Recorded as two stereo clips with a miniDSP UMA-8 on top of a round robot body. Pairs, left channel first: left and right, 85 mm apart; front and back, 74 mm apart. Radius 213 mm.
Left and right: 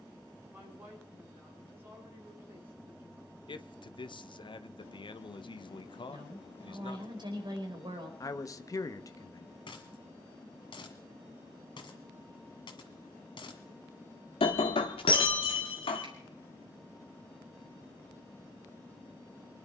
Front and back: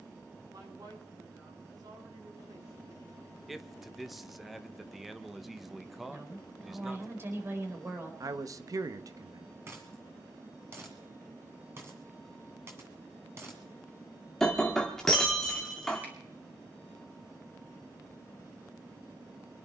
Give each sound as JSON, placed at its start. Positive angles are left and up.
{"t": 0.5, "sound": "a woman speaking", "azimuth_deg": -155, "distance_m": 8.0}
{"t": 3.5, "sound": "a man speaking", "azimuth_deg": 90, "distance_m": 1.3}
{"t": 6.1, "sound": "a woman speaking", "azimuth_deg": -120, "distance_m": 4.5}
{"t": 8.2, "sound": "a man speaking", "azimuth_deg": 140, "distance_m": 1.2}
{"t": 9.7, "sound": "a dropped coin", "azimuth_deg": 120, "distance_m": 1.9}
{"t": 14.4, "sound": "breaking glass", "azimuth_deg": 85, "distance_m": 0.6}
{"t": 16.0, "sound": "a finger snap", "azimuth_deg": -115, "distance_m": 7.0}